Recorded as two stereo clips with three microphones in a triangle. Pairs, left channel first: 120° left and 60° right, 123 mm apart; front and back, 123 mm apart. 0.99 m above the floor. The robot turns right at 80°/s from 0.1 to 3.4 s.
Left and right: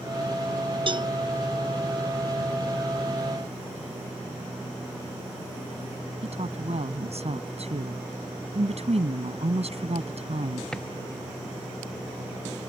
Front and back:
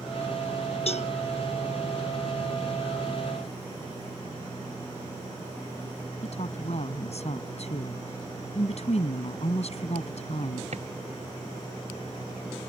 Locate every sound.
0.9 s a cowbell: 20° right; by 1.1 s straight ahead
6.2 s a woman speaking: 30° right
10.7 s a drawer: 160° right